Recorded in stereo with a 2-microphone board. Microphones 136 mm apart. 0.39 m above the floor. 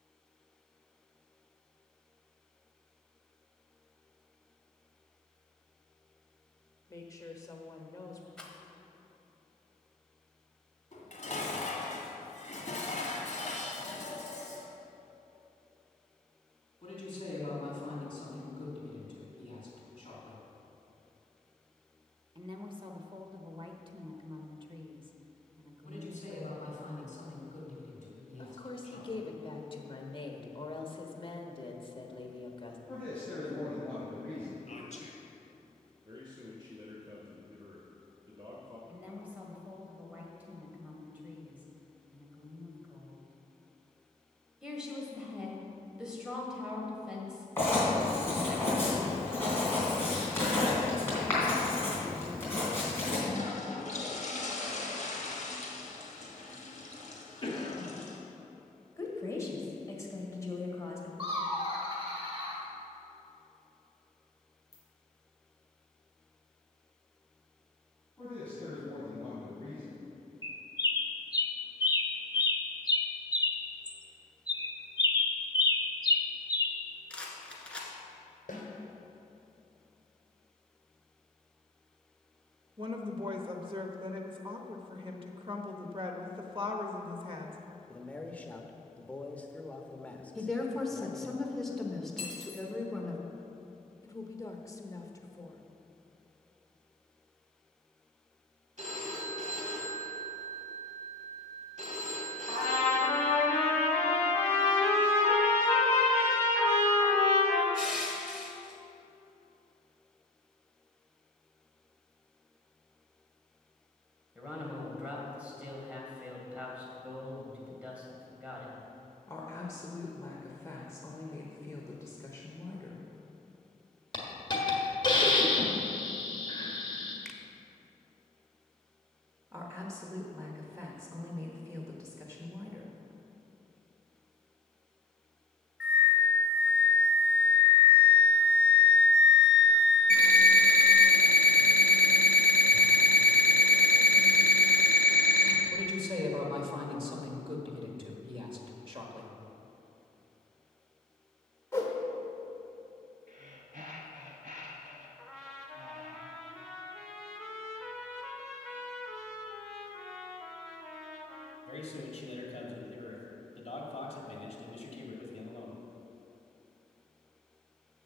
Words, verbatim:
Make sure someone knows. What did you say about my finding something good to get into? He asked sharply. And then we saw the fold of a white tunic among the trees. What did you say about my finding something good to get into? He of course he gave it back to my maid, or else his man did, said Lady Augusta. For this, there is more than one reason. Very soon she let her come to the earth. The dog followed. And then we saw the fold of a white tunic among the trees, and a gleam of gold. Here she was the head, the strong tower of defense. Good gracious, exclaimed Julia Crosby. For this, there is more than one good reason. One of the boys observed that it was awkward for him to crumble the bread with the flowers in his hands. With a merry shout, the boys threw off their masks. He therefore sent some of his domestics to every one of them. It will be dark soon after four. Geronimo dropped the still half-filled pouch of gold into the dust and forgot it. Our absolute lack of facts only made the field of discussion wider. Our absolute lack of facts only made the field of discussion wider. Finding something good to get into, he asked sharply. Very soon she let her come to the earth. The dog Fox had vanished, and Mister T. were with him alone.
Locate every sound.
6.9 s a woman speaking: 25° left (ahead or behind), 1.0 m
8.4 s a rattle: 5° left (ahead or behind), 1.2 m
10.9 s dishes clattering: 60° left (ahead or behind), 1.8 m
16.8 s a woman speaking: 40° left (ahead or behind), 3 m
22.4 s a woman speaking: 35° right (ahead or behind), 0.9 m
25.9 s a woman speaking: 60° left (ahead or behind), 3 m
28.4 s a woman speaking: 40° left (ahead or behind), 1.0 m
32.9 s a man speaking: 10° left (ahead or behind), 2.5 m
34.7 s a man speaking: 60° left (ahead or behind), 2.5 m
36.0 s a man speaking: 30° right (ahead or behind), 1.1 m
38.9 s a woman speaking: 10° right (ahead or behind), 2.0 m
44.6 s a woman speaking: 5° right (ahead or behind), 1.6 m
47.6 s writing: 15° left (ahead or behind), 3.5 m
53.3 s a toilet flushing: 60° left (ahead or behind), 2.5 m
57.4 s a cough: 40° left (ahead or behind), 1.7 m
59.0 s a woman speaking: 20° left (ahead or behind), 1.7 m
61.2 s laughter: 40° right (ahead or behind), 1.3 m
64.7 s a ringtone: centre (ahead or behind), 3.5 m
68.2 s a man speaking: 10° left (ahead or behind), 3.5 m
70.4 s a bird: 30° left (ahead or behind), 0.6 m
77.1 s a rattle: 10° left (ahead or behind), 1.6 m
78.5 s a snare drum: 65° left (ahead or behind), 3 m
82.8 s a woman speaking: 35° right (ahead or behind), 1.0 m
87.9 s a man speaking: 10° left (ahead or behind), 0.8 m
90.3 s a woman speaking: 5° left (ahead or behind), 1.1 m
92.2 s cutlery clinking: 45° left (ahead or behind), 2.0 m
94.0 s a woman speaking: 25° left (ahead or behind), 0.8 m
98.8 s a phone ringing: 60° right (ahead or behind), 1.9 m
102.5 s a trumpet: 15° left (ahead or behind), 3 m
107.7 s crushing: 5° right (ahead or behind), 1.4 m
114.3 s a man speaking: 10° right (ahead or behind), 2.5 m
119.3 s a woman speaking: 20° left (ahead or behind), 1.0 m
124.1 s a hiss: 35° left (ahead or behind), 1.6 m
127.2 s a finger snap: centre (ahead or behind), 0.8 m
129.5 s a woman speaking: 20° right (ahead or behind), 1.0 m
135.8 s a flute: 5° right (ahead or behind), 1.0 m
140.1 s an alarm clock: 80° right, 2.5 m
145.7 s a woman speaking: 40° right (ahead or behind), 1.4 m
151.7 s a whoosh: 20° left (ahead or behind), 1.5 m
153.3 s breathing: 75° right (ahead or behind), 1.4 m
155.2 s a trumpet: centre (ahead or behind), 1.4 m
161.7 s a man speaking: 50° left (ahead or behind), 1.9 m